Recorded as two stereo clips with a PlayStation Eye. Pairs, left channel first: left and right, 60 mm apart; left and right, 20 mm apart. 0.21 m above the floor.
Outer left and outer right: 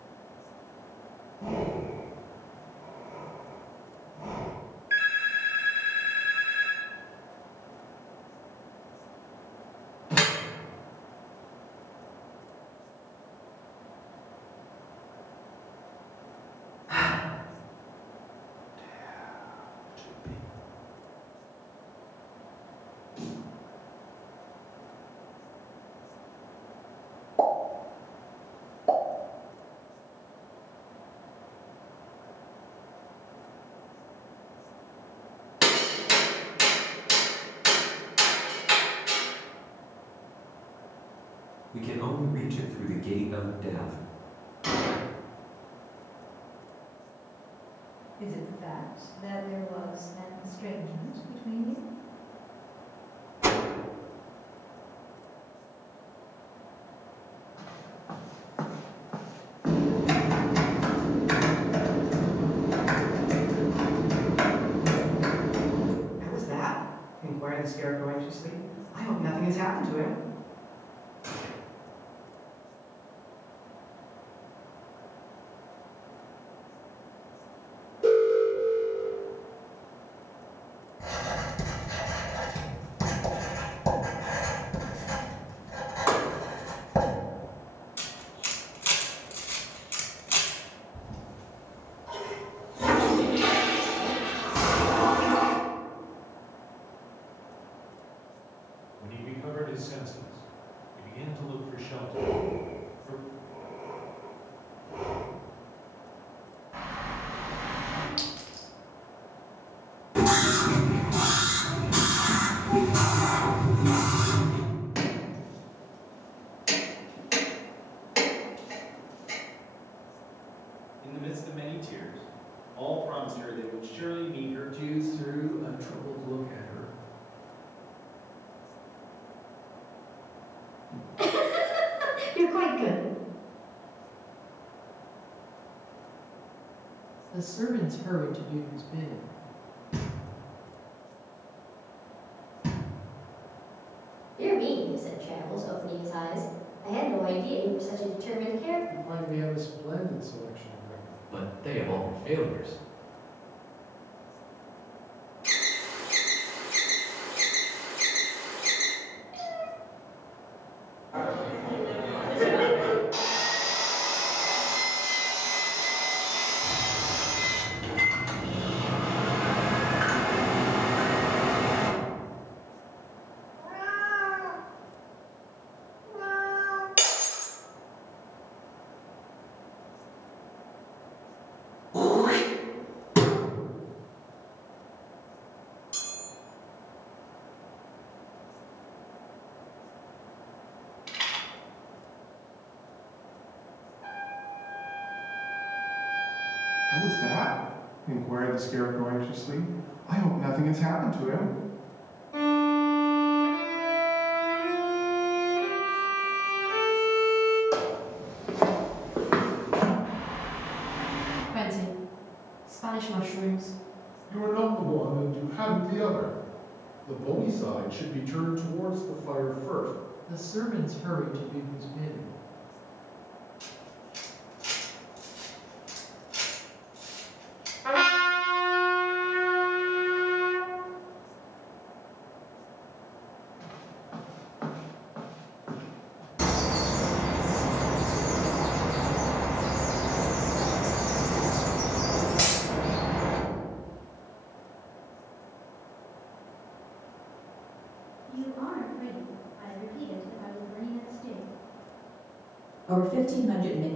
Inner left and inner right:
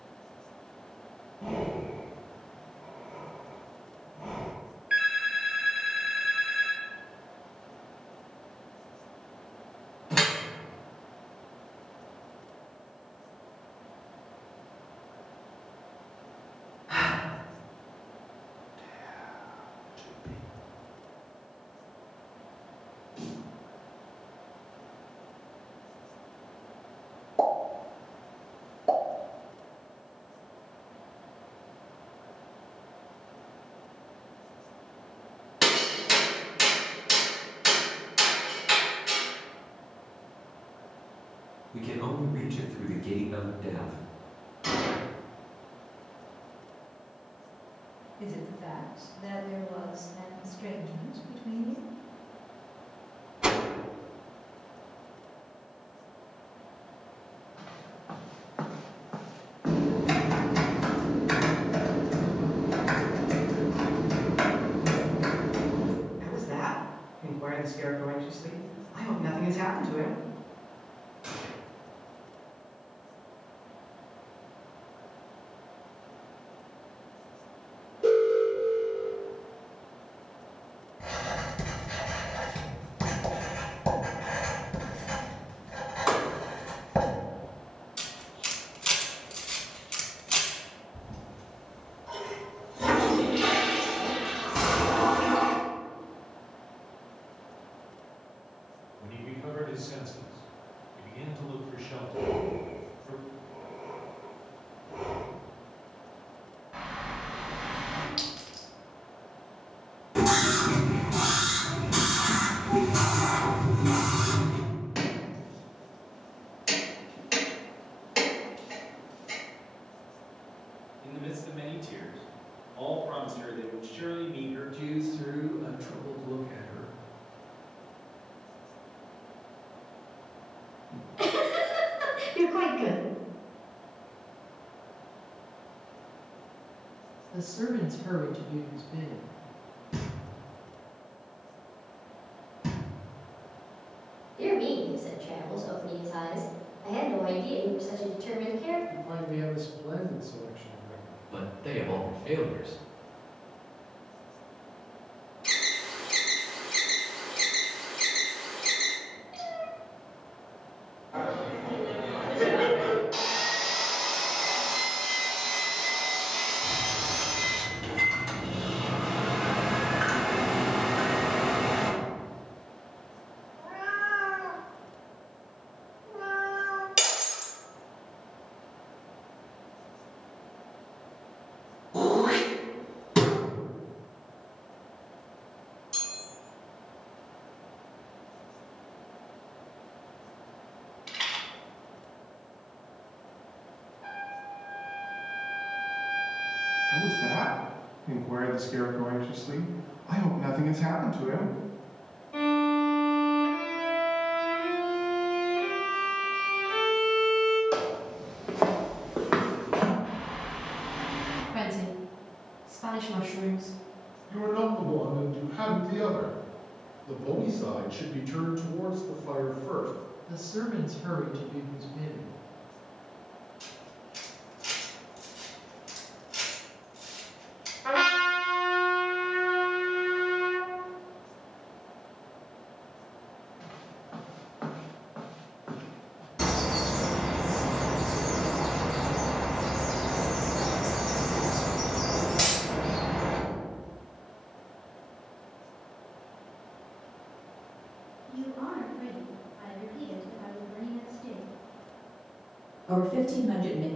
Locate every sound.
1.4 s breathing: 60° left (ahead or behind), 1.5 m
4.9 s a phone ringing: 50° right (ahead or behind), 0.9 m
10.1 s dripping: 20° left (ahead or behind), 1.0 m
16.9 s a gasp: 40° left (ahead or behind), 1.5 m
18.8 s whispering: 15° left (ahead or behind), 1.2 m
23.2 s a snare drum: 20° left (ahead or behind), 1.5 m
27.4 s a pop: 25° left (ahead or behind), 0.6 m
35.6 s hammering: 10° right (ahead or behind), 1.1 m
41.7 s a man speaking: centre (ahead or behind), 1.4 m
44.6 s a gunshot: 5° right (ahead or behind), 0.8 m
48.2 s a woman speaking: 30° left (ahead or behind), 1.1 m
53.4 s a whoosh: 50° right (ahead or behind), 0.6 m
57.6 s footsteps: 80° left, 1.0 m; by 60.3 s 30° right (ahead or behind), 1.0 m
59.7 s typing on a keyboard: 5° right (ahead or behind), 0.8 m
66.2 s a man speaking: 15° left (ahead or behind), 1.7 m
71.2 s a gunshot: 45° right (ahead or behind), 1.3 m
78.0 s an alarm: 10° left (ahead or behind), 1.6 m
81.0 s writing: 70° left (ahead or behind), 1.2 m
86.1 s chopping: 30° right (ahead or behind), 1.5 m
88.0 s a camera shutter: 40° left (ahead or behind), 0.6 m
90.9 s a toilet flushing: 10° left (ahead or behind), 1.6 m
94.5 s an explosion: 5° left (ahead or behind), 1.9 m
99.0 s a man speaking: 15° left (ahead or behind), 1.0 m
102.1 s breathing: 20° right (ahead or behind), 0.6 m
106.7 s a bird: 50° right (ahead or behind), 1.4 m
108.2 s a clink: 25° right (ahead or behind), 0.9 m
110.2 s a scream: 20° right (ahead or behind), 1.1 m
115.0 s chopping: centre (ahead or behind), 1.8 m
121.0 s a man speaking: 25° right (ahead or behind), 1.0 m
124.7 s a man speaking: 30° right (ahead or behind), 1.0 m
130.9 s a giggle: 10° right (ahead or behind), 1.0 m
137.3 s a woman speaking: centre (ahead or behind), 1.0 m
139.9 s knocking: 20° right (ahead or behind), 0.8 m
144.4 s a woman speaking: 35° left (ahead or behind), 1.4 m
148.9 s a man speaking: 15° left (ahead or behind), 1.7 m
151.3 s a man speaking: 10° left (ahead or behind), 1.2 m
155.4 s an alarm: 25° left (ahead or behind), 1.6 m
159.3 s a cat meowing: 35° right (ahead or behind), 1.1 m
161.1 s laughter: 30° left (ahead or behind), 1.9 m
163.1 s sawing: 35° left (ahead or behind), 1.6 m
166.6 s a microwave: centre (ahead or behind), 1.2 m
173.6 s a cat meowing: 55° right (ahead or behind), 1.1 m
177.0 s breaking glass: 30° right (ahead or behind), 0.7 m
181.9 s throat clearing: 35° left (ahead or behind), 1.9 m
185.9 s a chime: 20° left (ahead or behind), 1.6 m
191.1 s a rattle: 5° right (ahead or behind), 0.7 m
194.0 s a trumpet: 25° right (ahead or behind), 1.5 m
196.9 s a man speaking: centre (ahead or behind), 1.0 m
202.3 s a violin: 70° left (ahead or behind), 1.1 m
207.7 s footsteps: 55° left (ahead or behind), 0.7 m; by 209.9 s 50° right (ahead or behind), 1.1 m
210.0 s a bird: 25° left (ahead or behind), 1.3 m
211.5 s a woman speaking: 10° right (ahead or behind), 1.6 m
214.3 s a man speaking: 25° right (ahead or behind), 1.4 m
217.1 s a man speaking: 20° left (ahead or behind), 1.4 m
220.3 s a woman speaking: 40° right (ahead or behind), 1.6 m
223.6 s a camera shutter: 10° left (ahead or behind), 1.3 m
227.8 s a trumpet: 10° right (ahead or behind), 0.9 m
233.6 s footsteps: 15° left (ahead or behind), 1.5 m; by 236.3 s 55° right (ahead or behind), 1.0 m
236.4 s a bird: 20° left (ahead or behind), 1.4 m
242.4 s a dropped coin: 20° left (ahead or behind), 1.5 m
248.3 s a woman speaking: 20° right (ahead or behind), 1.7 m
252.9 s a woman speaking: centre (ahead or behind), 1.5 m